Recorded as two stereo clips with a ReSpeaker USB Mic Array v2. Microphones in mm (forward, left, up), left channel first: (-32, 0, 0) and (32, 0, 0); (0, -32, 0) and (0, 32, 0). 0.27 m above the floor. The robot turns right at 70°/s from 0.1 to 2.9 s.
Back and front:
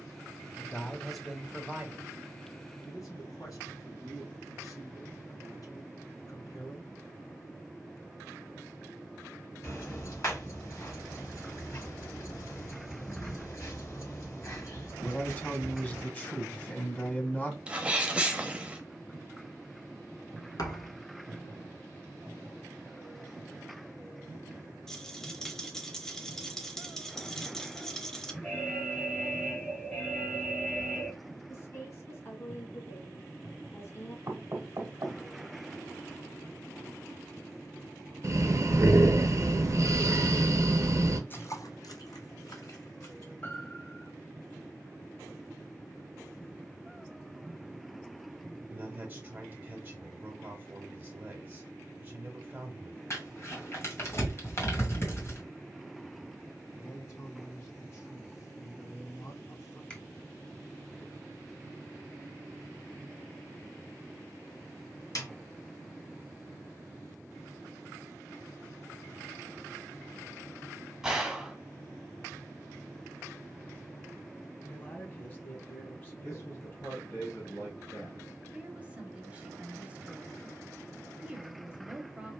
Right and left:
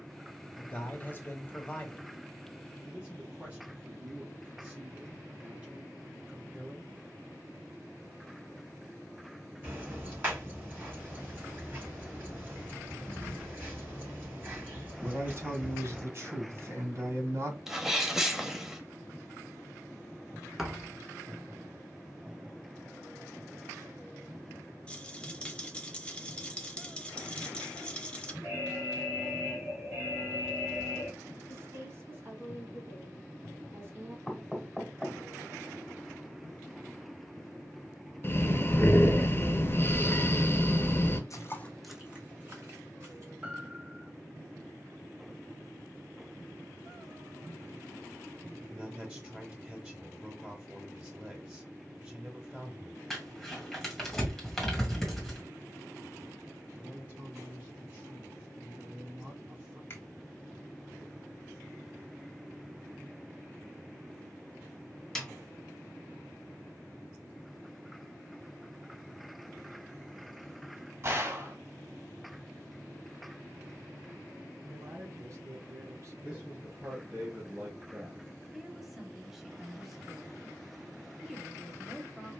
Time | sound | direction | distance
0.6 | a man speaking | 130° right | 1.1 m
2.9 | a man speaking | 155° left | 2.5 m
9.6 | ticking | 145° left | 3 m
15.0 | a man speaking | 125° left | 1.4 m
17.7 | a sneeze | 20° left | 0.9 m
20.6 | a thud | 175° left | 1.3 m
24.9 | a rattle | 115° right | 0.7 m
28.4 | an alarm | 125° left | 3.5 m
31.5 | a woman speaking | 135° left | 2 m
34.3 | knocking | 5° left | 1.1 m
38.2 | breathing | 35° right | 0.8 m
41.3 | footsteps | 120° right | 0.9 m
43.4 | a piano | 150° left | 1.1 m
48.7 | a man speaking | 20° left | 1.2 m
53.1 | crumpling | 175° right | 1.9 m
56.7 | a man speaking | 150° left | 2.5 m
59.9 | a finger snap | 115° right | 1.4 m
65.2 | a snare drum | 170° right | 1.7 m
71.0 | a gunshot | 75° left | 1.2 m
74.6 | a man speaking | 130° left | 2.5 m
76.2 | a man speaking | 165° left | 2.5 m
78.5 | a woman speaking | 10° left | 1.0 m